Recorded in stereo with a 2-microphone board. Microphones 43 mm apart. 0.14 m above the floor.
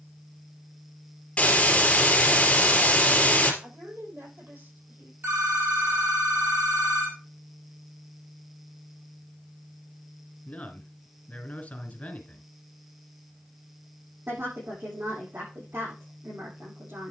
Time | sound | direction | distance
1.4 | a hiss | 25° left (ahead or behind) | 3 m
3.6 | a woman speaking | 60° right (ahead or behind) | 6 m
5.2 | a phone ringing | 65° right (ahead or behind) | 3 m
10.4 | a man speaking | 35° left (ahead or behind) | 1.8 m
14.3 | a woman speaking | 70° right (ahead or behind) | 7 m